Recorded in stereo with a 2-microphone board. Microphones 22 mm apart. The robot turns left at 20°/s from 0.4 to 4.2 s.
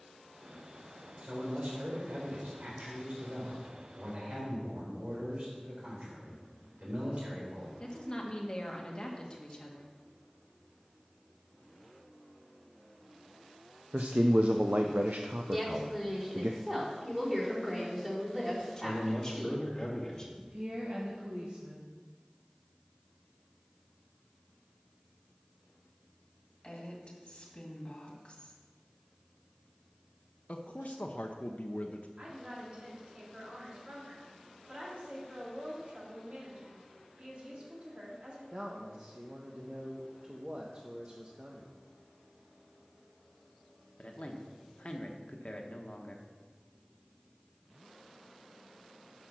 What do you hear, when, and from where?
1.2 s a man speaking: 65° right, 4 m; by 7.7 s 125° right, 4 m
7.8 s a woman speaking: 35° left (ahead or behind), 1.7 m
13.9 s a man speaking: 75° right (ahead or behind), 0.5 m
15.5 s a woman speaking: 15° right (ahead or behind), 4 m
18.8 s a man speaking: 25° left (ahead or behind), 2.5 m
20.4 s a woman speaking: 50° right (ahead or behind), 1.5 m
26.6 s a woman speaking: 50° left (ahead or behind), 2 m
30.5 s a man speaking: 70° left (ahead or behind), 0.7 m
32.2 s a woman speaking: 50° right (ahead or behind), 3.5 m
38.5 s a man speaking: 35° right (ahead or behind), 1.0 m
44.0 s a man speaking: 55° left (ahead or behind), 1.1 m